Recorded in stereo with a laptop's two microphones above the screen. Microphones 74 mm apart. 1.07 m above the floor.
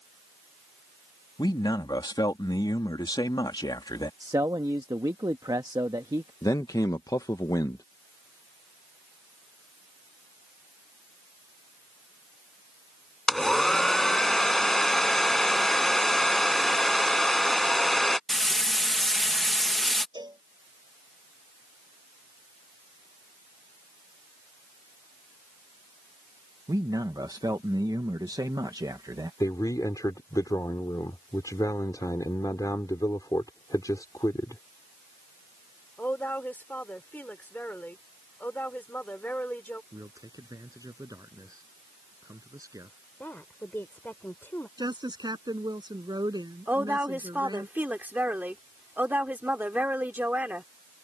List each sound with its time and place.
1.4 s a man speaking: 70° left (ahead or behind)
4.2 s a man speaking: 60° right (ahead or behind)
6.4 s a man speaking: 55° left (ahead or behind)
13.3 s a hair dryer: 5° left (ahead or behind)
18.3 s frying: 5° left (ahead or behind)
20.1 s a cowbell: 75° right (ahead or behind)
26.7 s a man speaking: 55° right (ahead or behind)
29.4 s a man speaking: 55° left (ahead or behind)
36.0 s a woman speaking: 25° left (ahead or behind)
39.9 s a man speaking: 50° right (ahead or behind)
43.2 s a woman speaking: 25° left (ahead or behind)
44.8 s a woman speaking: 70° right (ahead or behind)
46.7 s a woman speaking: 25° right (ahead or behind)